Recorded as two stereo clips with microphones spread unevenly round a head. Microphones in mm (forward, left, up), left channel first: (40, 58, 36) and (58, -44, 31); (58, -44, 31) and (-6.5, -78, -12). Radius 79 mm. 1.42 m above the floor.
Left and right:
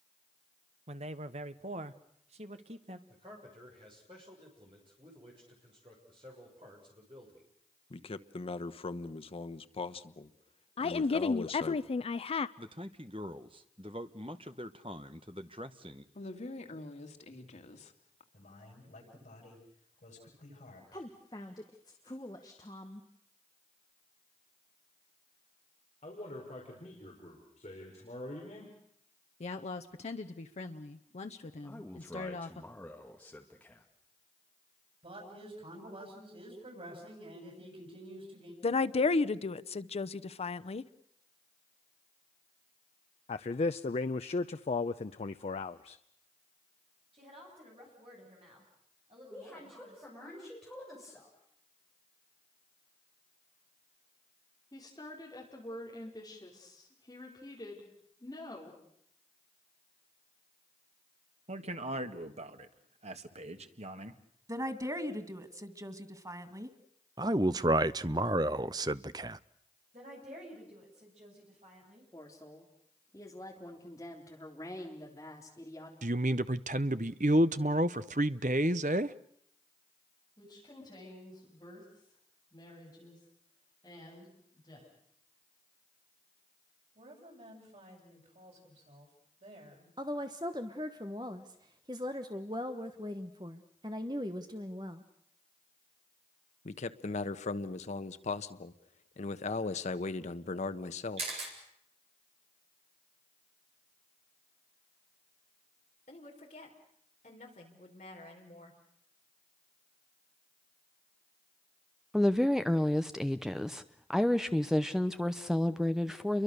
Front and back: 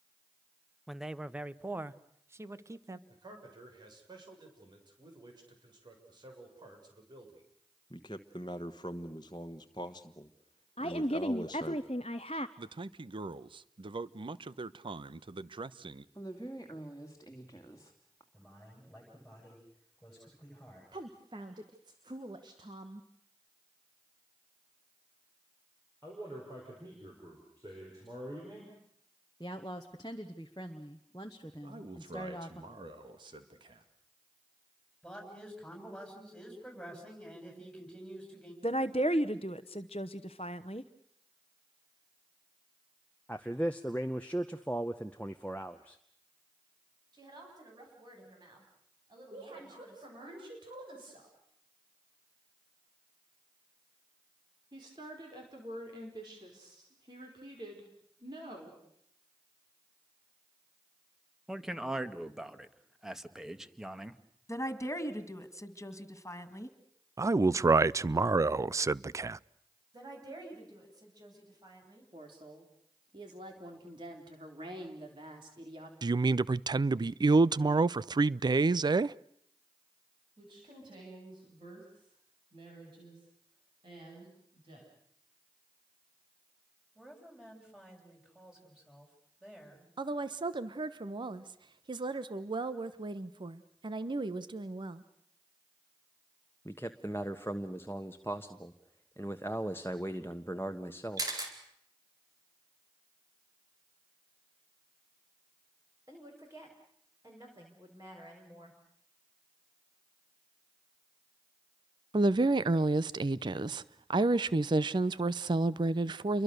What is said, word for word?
When they were very poor, she would keep A them. carpenter has special implements with which to construct the several parts of a building. We kept the matter from them as long as possible. I And am if giving you Alice had everything I The have. Typee girls devote much of their time to the dressing. From the very earliest ages. The mind, like the body, grows quickly hard. Confound it, it's foolish, Tom. I wonder if I could meet your group, say tomorrow evening? The outlaws pretended to be friendly, lunched with him, I will and try started off. tomorrow, said the cat. But his convalescence is progressing, and if he continues to gain... Then I dare you to do it, said Josie defiantly. After this, the rain was sure to fall within twenty-four hours. She had often a rough word in her mouth. A little We had heard from her and she told us so. He started at the word ambitious. He repeated, no. What can I do about it? Asked the page, yawning. Then I dare you to do it, said Josie defiantly. I will try tomorrow, said the cat. Then I dare you to do it, said Josie defiantly. Poor soul. He is like one condemned to harangue the vast idiotic... Do you mean to pretend to be ill tomorrow for three days, eh? Which contains births, marriages, and death. Wherever a man finds what he calls himself, there... Although I seldom heard from Wallace, his letters were well worth waiting for, and I knew he was doing well. We kept the matter from them as long as possible, and with Alice I waited on Bernard myself. Then he would forget, and nothing would matter anymore. From the very earliest ages, Irish musicians were celebrated for their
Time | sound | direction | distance
0.9 | a man speaking | 75° right | 1.0 m
3.1 | a man speaking | 135° right | 7 m
7.9 | a man speaking | 70° left | 1.1 m
10.8 | a woman speaking | 80° left | 0.6 m
12.6 | a man speaking | 135° right | 0.9 m
16.1 | a woman speaking | 95° left | 2.5 m
18.3 | a man speaking | 115° left | 10 m
20.9 | a woman speaking | 165° left | 1.3 m
26.0 | a man speaking | 140° left | 4.5 m
29.4 | a woman speaking | 100° left | 0.9 m
31.6 | a man speaking | straight behind | 2 m
35.0 | a man speaking | 55° right | 7.5 m
38.6 | a woman speaking | 75° left | 0.9 m
43.3 | a man speaking | 90° left | 0.6 m
47.1 | a woman speaking | 130° right | 10 m
49.3 | a woman speaking | 170° right | 8 m
54.7 | a woman speaking | 165° left | 5.5 m
61.5 | a man speaking | 65° right | 1.7 m
64.5 | a woman speaking | 25° right | 2.5 m
67.2 | a man speaking | 135° right | 0.5 m
69.9 | a woman speaking | 120° right | 8.5 m
72.1 | a woman speaking | 170° left | 3.5 m
76.0 | a man speaking | 110° right | 0.5 m
80.4 | a woman speaking | 165° left | 8.5 m
87.0 | a woman speaking | 70° right | 8.5 m
90.0 | a woman speaking | 140° right | 1.1 m
96.7 | a man speaking | 95° left | 1.2 m
101.2 | a camera shutter | 120° right | 4.5 m
106.1 | a woman speaking | 135° left | 5 m
112.1 | a woman speaking | 165° right | 0.7 m